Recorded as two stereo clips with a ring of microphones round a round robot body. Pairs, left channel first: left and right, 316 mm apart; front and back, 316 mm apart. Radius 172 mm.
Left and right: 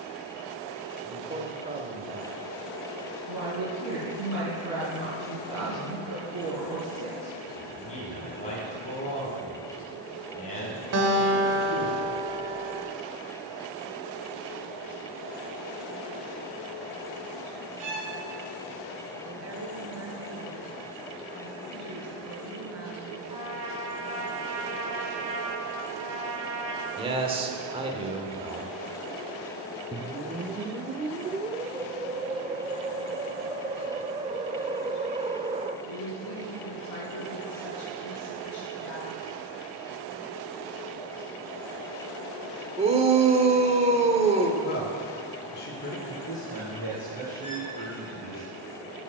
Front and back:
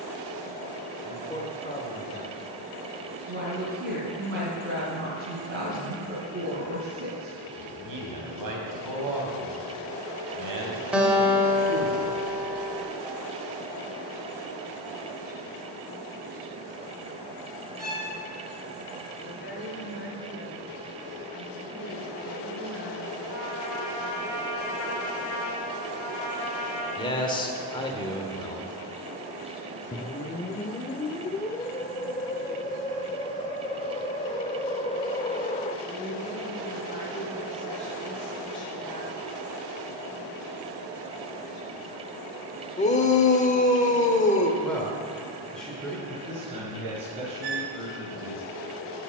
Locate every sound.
1.0 s a man speaking: 45° right, 1.2 m
3.3 s a woman speaking: 130° right, 4 m
7.6 s a man speaking: 160° left, 3 m
10.9 s a guitar: 95° right, 1.9 m
17.8 s a violin: 100° right, 4 m
19.2 s a woman speaking: 50° right, 3 m
23.3 s a trumpet: 20° right, 3 m
27.0 s a man speaking: 50° right, 1.2 m
29.9 s a whoosh: 45° right, 0.6 m
35.9 s a woman speaking: 90° left, 3 m
42.8 s a shout: 40° right, 1.2 m
44.6 s a man speaking: 85° left, 1.1 m
46.1 s a man speaking: 155° right, 4.5 m
47.4 s a squeak: 170° left, 1.6 m